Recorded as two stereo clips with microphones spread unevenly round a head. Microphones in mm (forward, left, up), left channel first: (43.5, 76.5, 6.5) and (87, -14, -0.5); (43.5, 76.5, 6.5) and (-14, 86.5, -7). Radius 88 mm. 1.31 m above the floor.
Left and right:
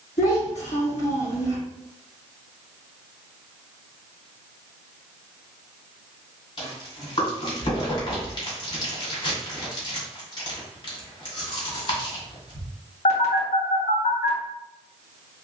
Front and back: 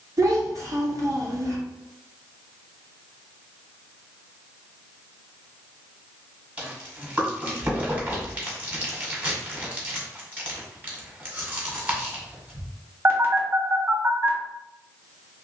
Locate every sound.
0.2 s a child speaking: 145° left, 1.6 m
6.6 s chewing: 110° left, 2.0 m
13.1 s a phone buzzing: 130° left, 0.9 m